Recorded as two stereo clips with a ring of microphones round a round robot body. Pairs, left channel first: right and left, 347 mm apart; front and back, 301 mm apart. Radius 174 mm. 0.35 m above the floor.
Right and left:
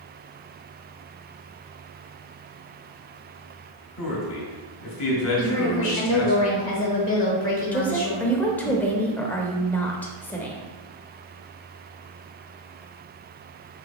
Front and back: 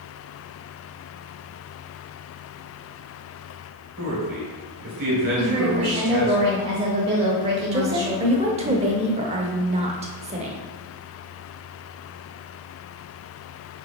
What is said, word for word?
Fourthly, if the adventurers has... roaring as of a billow breaking. Joseph, are you going to obey me or are you not sitting?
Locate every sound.
4.0 s a man speaking: 130° right, 2 m
5.4 s a woman speaking: 115° right, 1.2 m
7.7 s a woman speaking: 165° right, 0.8 m